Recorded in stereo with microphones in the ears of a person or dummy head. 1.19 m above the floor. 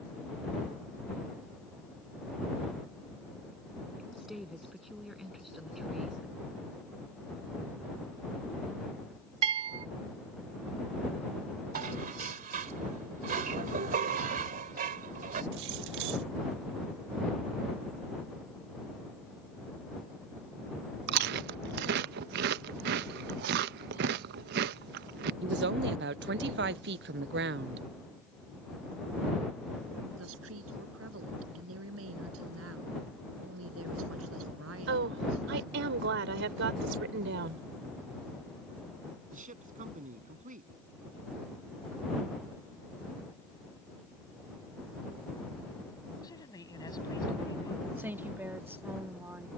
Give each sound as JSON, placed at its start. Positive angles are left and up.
{"t": 4.0, "sound": "a woman speaking", "side_deg": -5}
{"t": 9.4, "sound": "a bell", "side_deg": -30}
{"t": 11.8, "sound": "dishes clattering", "side_deg": -45}
{"t": 15.5, "sound": "keys jangling", "side_deg": -65}
{"t": 21.1, "sound": "chewing", "side_deg": -55}
{"t": 25.4, "sound": "a woman speaking", "side_deg": -50}
{"t": 30.2, "sound": "a woman speaking", "side_deg": -85}
{"t": 34.9, "sound": "a woman speaking", "side_deg": -65}
{"t": 39.3, "sound": "a man speaking", "side_deg": -40}
{"t": 46.2, "sound": "a man speaking", "side_deg": 20}
{"t": 48.0, "sound": "a woman speaking", "side_deg": -10}